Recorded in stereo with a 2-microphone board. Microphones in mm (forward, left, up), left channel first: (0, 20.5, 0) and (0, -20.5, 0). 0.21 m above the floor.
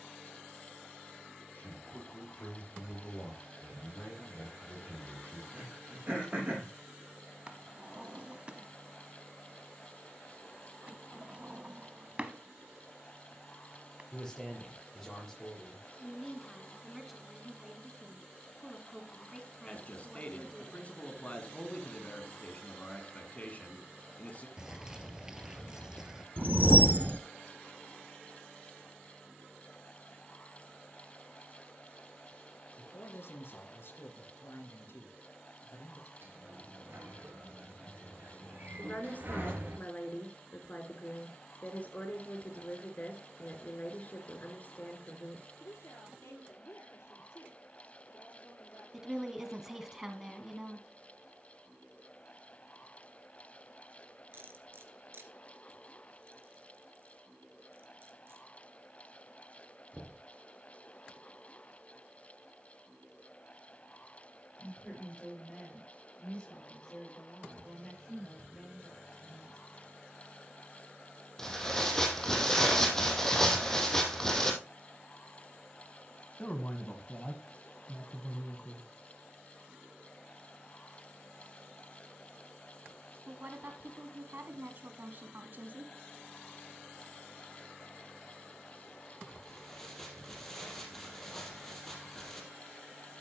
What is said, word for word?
He was standing, his arms folded. In the meantime, as the merchant made his way to the city, full of hope and great plans. As just stated, the principle applies only to the verification of our expectation in a Before missing us all, I stood there, blind and teary. But in between... His Honor said, my lady, replied the groom, that his orders were to deliver this, and that your ladyship will understand from whom. Police are all safe, but we are for safe too. It really isn't safe down there, you know. Impertinent old man, Mister Sarah Gallant, or Maximo Randolph. Never mind about that. Answered him real quick. But what about people who have a natural gumption, Aunt Josie?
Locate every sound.
1.5 s a man speaking: 35° left (ahead or behind), 6.5 m
5.5 s throat clearing: 30° right (ahead or behind), 5 m
7.5 s a drawer: 30° right (ahead or behind), 1.0 m
14.1 s a man speaking: 15° left (ahead or behind), 5.5 m
16.0 s a woman speaking: centre (ahead or behind), 2.5 m
19.6 s a man speaking: 35° left (ahead or behind), 2.5 m
24.6 s a bird: 15° right (ahead or behind), 0.8 m
26.4 s a whoosh: 45° right (ahead or behind), 0.7 m
32.8 s a man speaking: 65° left (ahead or behind), 2.5 m
36.2 s a sliding door: 55° right (ahead or behind), 3.5 m
38.8 s a woman speaking: 40° left (ahead or behind), 3 m
45.6 s a woman speaking: 75° left (ahead or behind), 5 m
48.9 s a woman speaking: 10° right (ahead or behind), 1.4 m
54.3 s cutlery clinking: 60° right (ahead or behind), 1.8 m
59.9 s knocking: 20° left (ahead or behind), 2 m
64.6 s a woman speaking: 15° left (ahead or behind), 5.5 m
71.4 s tearing paper: 10° left (ahead or behind), 2.5 m
76.4 s a man speaking: 35° left (ahead or behind), 1.4 m
83.3 s a woman speaking: 50° right (ahead or behind), 1.4 m
89.4 s tearing paper: 10° left (ahead or behind), 3.5 m